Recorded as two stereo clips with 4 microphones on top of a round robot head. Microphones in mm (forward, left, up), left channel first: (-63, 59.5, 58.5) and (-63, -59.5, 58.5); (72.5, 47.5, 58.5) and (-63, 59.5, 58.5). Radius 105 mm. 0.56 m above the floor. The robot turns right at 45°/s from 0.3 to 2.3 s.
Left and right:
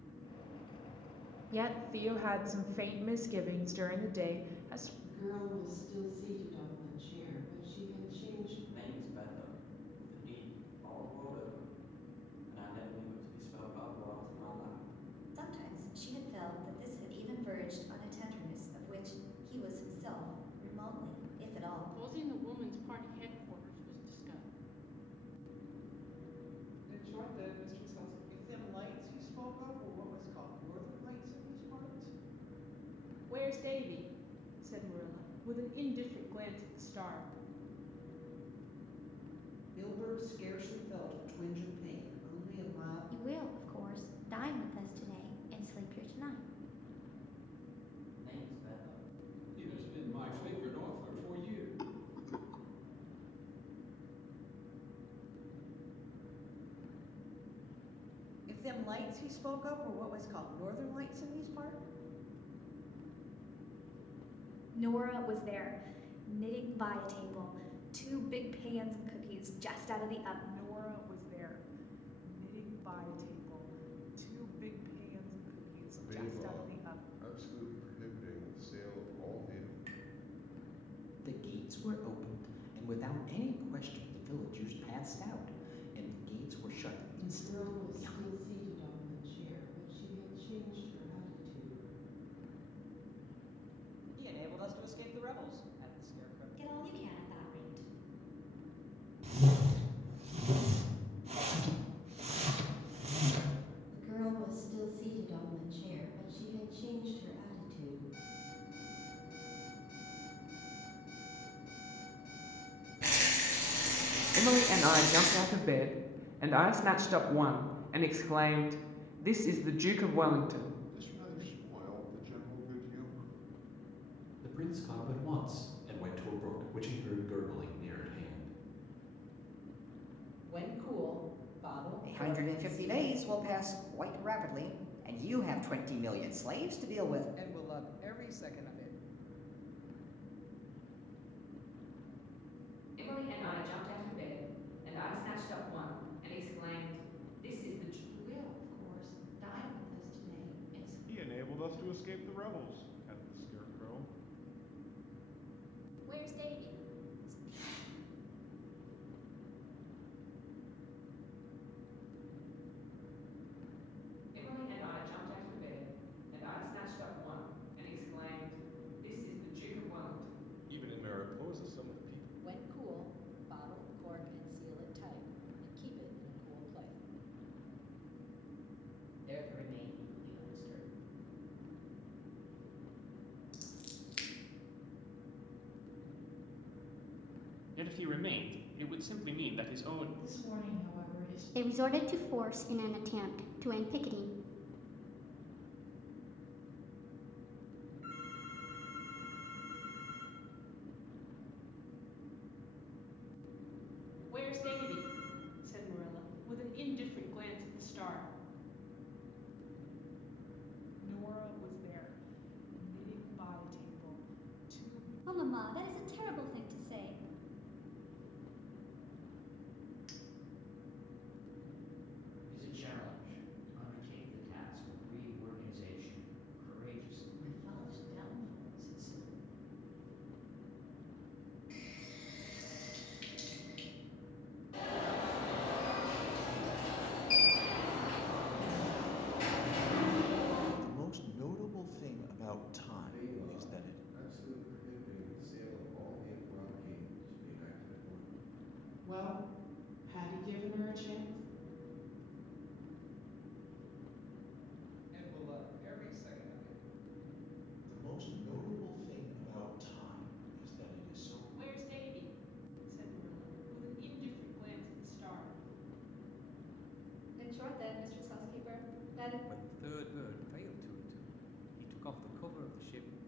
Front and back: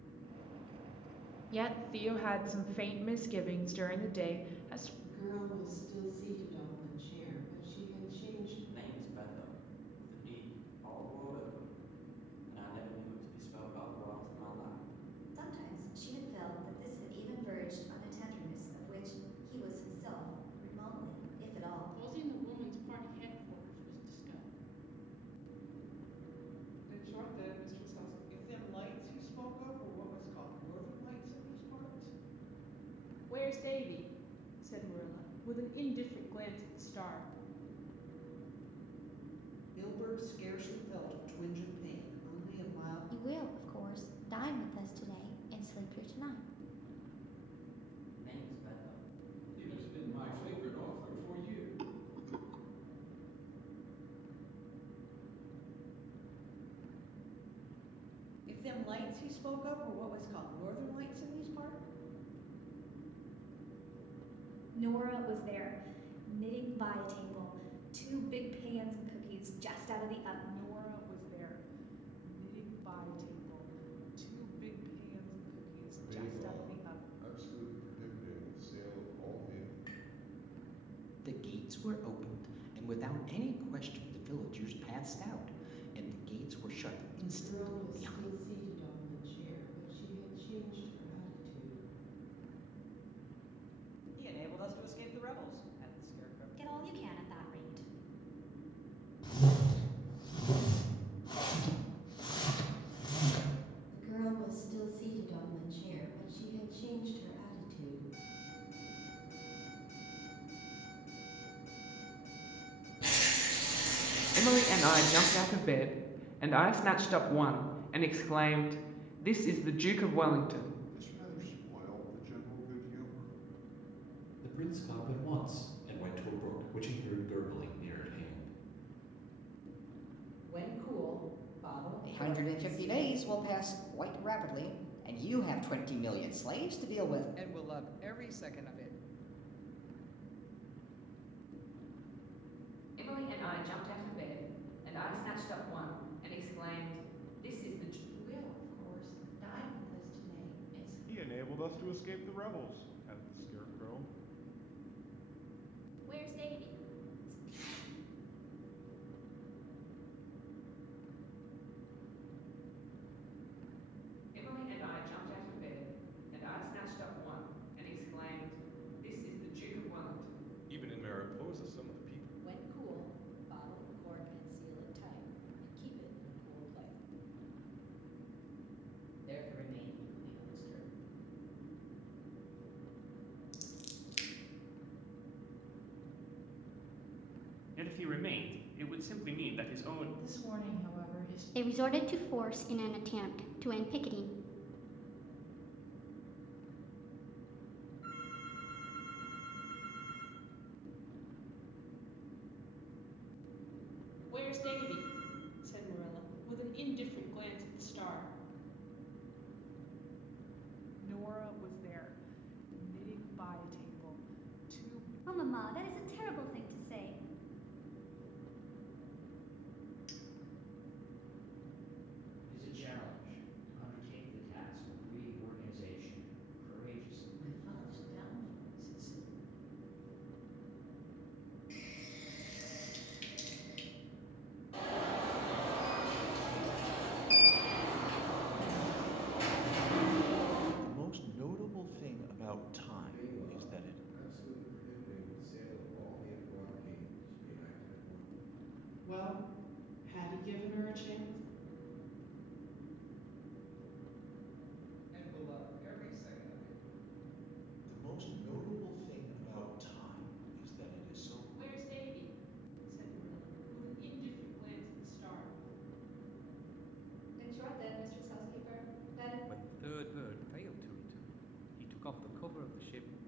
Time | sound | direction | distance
1.5 | a woman speaking | 105° right | 0.7 m
5.0 | a woman speaking | 25° left | 4 m
8.7 | a man speaking | 20° left | 3 m
15.3 | a woman speaking | 120° right | 3 m
21.9 | a woman speaking | 165° right | 1.5 m
26.9 | a woman speaking | 10° left | 3 m
28.3 | a woman speaking | 35° right | 1.6 m
33.3 | a woman speaking | 50° right | 0.6 m
39.8 | a woman speaking | 10° left | 2.5 m
43.1 | a woman speaking | 25° left | 0.7 m
48.2 | a man speaking | 30° right | 2 m
49.6 | a man speaking | 110° right | 3 m
51.8 | a rattle | 145° left | 0.6 m
58.5 | a woman speaking | 145° right | 1.4 m
64.7 | a woman speaking | straight behind | 1.4 m
70.5 | a woman speaking | 150° right | 1.0 m
76.0 | a man speaking | 170° left | 1.4 m
79.9 | tapping | 65° right | 0.9 m
81.2 | a man speaking | 75° left | 1.3 m
87.3 | a woman speaking | 25° right | 4 m
94.2 | a man speaking | 60° right | 1.1 m
96.6 | a woman speaking | 80° left | 2 m
99.2 | a whoosh | 65° right | 0.7 m
103.9 | a woman speaking | 10° right | 3.5 m
108.1 | an alarm clock | 30° left | 3 m
113.0 | a rattle | 70° right | 2.5 m
114.3 | a woman speaking | 70° right | 0.7 m
120.9 | a man speaking | 125° right | 1.5 m
124.4 | a man speaking | straight ahead | 1.5 m
130.4 | a woman speaking | 115° right | 2 m
132.0 | a man speaking | 35° right | 0.8 m
137.4 | a woman speaking | 80° left | 0.7 m
143.0 | a woman speaking | 50° left | 3.5 m
148.1 | a woman speaking | 95° right | 4.5 m
151.1 | a man speaking | 45° left | 0.6 m
156.1 | a woman speaking | 115° right | 1.3 m
157.5 | tearing paper | 45° right | 2.5 m
164.3 | a woman speaking | 40° right | 3.5 m
170.7 | a man speaking | 100° right | 1.0 m
172.4 | a woman speaking | 135° right | 1.4 m
179.3 | a man speaking | 80° right | 3.5 m
183.5 | scissors | 10° left | 0.9 m
187.8 | a man speaking | 115° right | 0.9 m
190.2 | a woman speaking | 65° left | 2.5 m
191.6 | a woman speaking | 70° right | 0.6 m
198.0 | a phone ringing | 70° right | 1.9 m
204.3 | a woman speaking | 15° left | 1.4 m
211.0 | a woman speaking | 75° left | 0.9 m
215.3 | a woman speaking | 75° right | 0.8 m
220.1 | a clink | 5° right | 1.1 m
222.5 | a man speaking | 140° right | 3.5 m
227.4 | a man speaking | 90° right | 4.5 m
231.7 | a running tap | 10° left | 1.2 m
234.7 | an alarm | 40° left | 2.5 m
240.8 | a man speaking | 115° left | 0.7 m
243.0 | a man speaking | 130° right | 3 m
249.1 | a woman speaking | 30° right | 2 m
255.1 | a woman speaking | 95° right | 4.5 m
257.9 | a man speaking | 35° left | 2.5 m
261.6 | a woman speaking | 120° right | 4 m
267.4 | a woman speaking | 130° right | 3 m
269.5 | a man speaking | 55° left | 0.6 m